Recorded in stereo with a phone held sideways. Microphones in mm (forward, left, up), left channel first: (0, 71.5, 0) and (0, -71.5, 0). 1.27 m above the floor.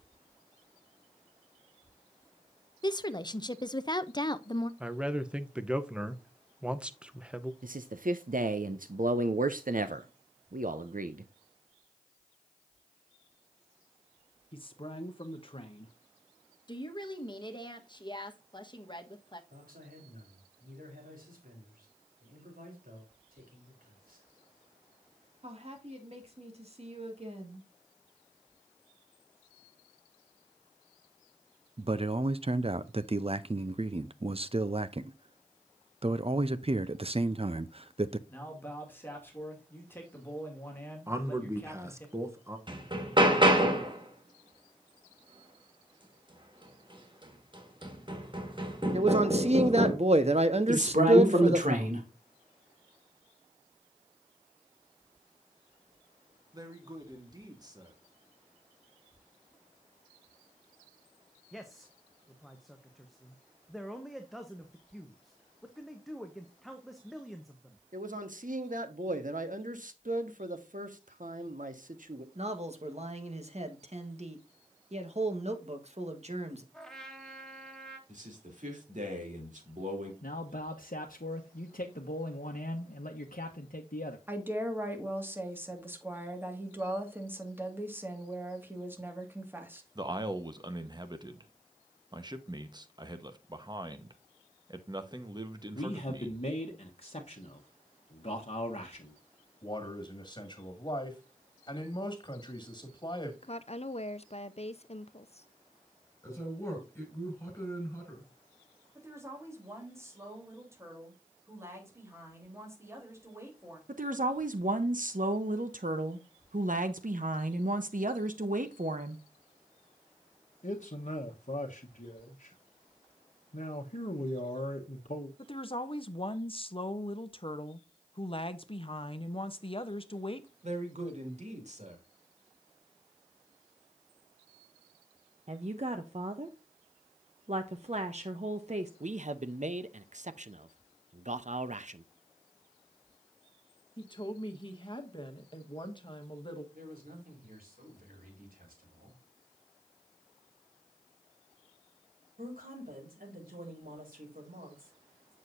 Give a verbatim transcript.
This relationship is without doubt the more... I rather think the governor wants to have... A... This is the fifth day, and it's blowing worse than ever. We all agreed. He sprang from the train. Do you really mean it, Aunt? She asked, flushing red with pleasure. Thoughts I had none. Neither had I suspenders. The improvised belt taking your place. How happy it makes me to see you again. But it always turned out that the lacking ingredient was still lacking, though it always appeared at the same time that the... Now, Bob Sapsworth, you take the bull in one hand. Onward we passed, both up... It was on seeing that boy that I understood... He sprang from the, the train. Very good indeed, sir. Yes, replied Circuiterson. There are only a dozen of the cubes. What can they do against countless millions of them? It was on seeing that boy that I understood for the first time my situation. Novels were lying in his head ten deep. He had whole notebooks full of germs. This is the fifth day, and it's blowing. Now, Bob Sapsworth, you take the bull in one hand, and let your captain take the other. I dare right well say, said the squire, that he dwelleth in some deadly sin whereof he was never confessed. The isle was uninhabited. My shipmates I had left behind, and nothing lived in front of me. We have been made an exception of, and got our ration. Water is an essential of life, and in most countries the supply of... Caught unawares by a base impulse. As I worked, it grew hotter and hotter. But there is always one slow little turtle who lags behind and wants the others to wait for him. But there is always one slow little turtle who lags behind and wants the others to wait for him. It's enough, I should judge. Now here we are at the Pope. But there is always one slow little turtle who lags behind and wants the others to wait. Very good indeed, sir. Have you got a father? Like a flash, her whole face... We have been made an exception of, and got our ration. He told me he had been, at one time, a little... There was nothing here so very detestable. Her convent and adjoining monastery for monks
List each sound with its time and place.
2.8 s a woman speaking: 30° left (ahead or behind), 0.5 m
4.8 s a man speaking: 5° right (ahead or behind), 0.6 m
7.6 s a man speaking: 70° right (ahead or behind), 0.5 m
14.5 s a man speaking: 40° left (ahead or behind), 0.8 m
16.7 s a woman speaking: 30° left (ahead or behind), 1.2 m
19.5 s a man speaking: 85° right, 4 m
25.4 s a woman speaking: 45° right (ahead or behind), 2 m
31.8 s a man speaking: 40° right (ahead or behind), 0.5 m
38.3 s a man speaking: 15° left (ahead or behind), 2.5 m
41.1 s a man speaking: 20° right (ahead or behind), 0.9 m
42.7 s hammering: 35° right (ahead or behind), 1.5 m
48.9 s a man speaking: 45° right (ahead or behind), 0.9 m
50.7 s a man speaking: 60° right (ahead or behind), 2 m
56.5 s a man speaking: 25° right (ahead or behind), 1.5 m
61.5 s a man speaking: centre (ahead or behind), 0.9 m
67.9 s a man speaking: 65° right (ahead or behind), 1.2 m
72.3 s a man speaking: 50° right (ahead or behind), 1.3 m
76.7 s a trumpet: 5° left (ahead or behind), 1.6 m
78.1 s a man speaking: 60° right (ahead or behind), 3 m
80.2 s a man speaking: 70° left (ahead or behind), 0.9 m
84.3 s a woman speaking: 15° right (ahead or behind), 1.8 m
90.0 s a man speaking: 30° right (ahead or behind), 1.0 m
95.8 s a man speaking: 45° left (ahead or behind), 1.1 m
99.6 s a man speaking: 30° left (ahead or behind), 2.0 m
103.4 s a woman speaking: 45° left (ahead or behind), 0.6 m
106.2 s a man speaking: 20° left (ahead or behind), 5.5 m
109.0 s a woman speaking: 20° right (ahead or behind), 3.5 m
113.9 s a woman speaking: 65° right (ahead or behind), 0.8 m
120.6 s a man speaking: 55° left (ahead or behind), 1.1 m
125.4 s a woman speaking: 40° left (ahead or behind), 0.8 m
130.6 s a man speaking: 55° right (ahead or behind), 2 m
135.5 s a woman speaking: 50° right (ahead or behind), 0.7 m
139.0 s a man speaking: 55° right (ahead or behind), 0.6 m
144.0 s a woman speaking: 35° left (ahead or behind), 1.2 m
146.7 s a man speaking: 80° right, 4 m
152.4 s a woman speaking: 80° right, 4 m